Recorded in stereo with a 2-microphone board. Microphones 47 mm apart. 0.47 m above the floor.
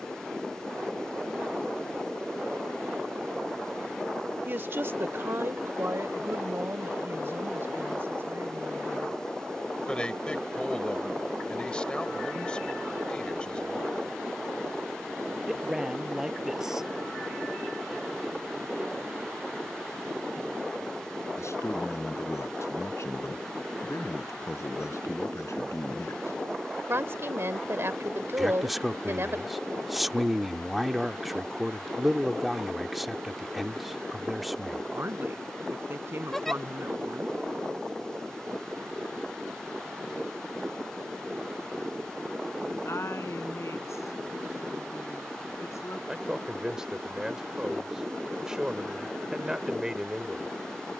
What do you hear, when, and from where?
4.5 s a woman speaking: 45° right (ahead or behind); by 9.2 s 50° right (ahead or behind)
9.8 s a man speaking: 20° left (ahead or behind)
15.5 s a man speaking: 10° right (ahead or behind)
21.4 s a man speaking: 75° left (ahead or behind)
26.9 s a woman speaking: 60° right (ahead or behind)
28.4 s a man speaking: centre (ahead or behind)
34.9 s a woman speaking: 50° right (ahead or behind)
36.3 s a giggle: 5° left (ahead or behind)
42.9 s a woman speaking: 75° left (ahead or behind)
46.1 s a man speaking: 15° right (ahead or behind)